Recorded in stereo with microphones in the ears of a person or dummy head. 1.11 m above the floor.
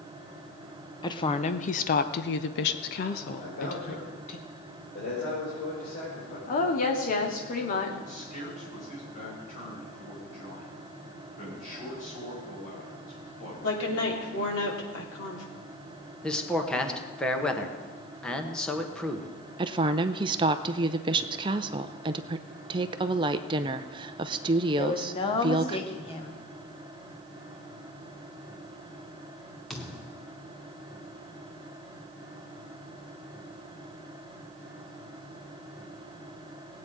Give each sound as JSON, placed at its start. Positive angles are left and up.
{"t": 1.0, "sound": "a woman speaking", "side_deg": 20, "distance_m": 0.8}
{"t": 3.4, "sound": "a man speaking", "side_deg": 50, "distance_m": 4.0}
{"t": 6.5, "sound": "a woman speaking", "side_deg": 45, "distance_m": 1.9}
{"t": 8.1, "sound": "a man speaking", "side_deg": 40, "distance_m": 6.0}
{"t": 13.6, "sound": "a woman speaking", "side_deg": 75, "distance_m": 3.5}
{"t": 16.2, "sound": "a man speaking", "side_deg": 10, "distance_m": 1.3}
{"t": 19.6, "sound": "a woman speaking", "side_deg": -20, "distance_m": 0.5}
{"t": 24.8, "sound": "a woman speaking", "side_deg": 30, "distance_m": 1.5}
{"t": 29.7, "sound": "a thud", "side_deg": 5, "distance_m": 0.9}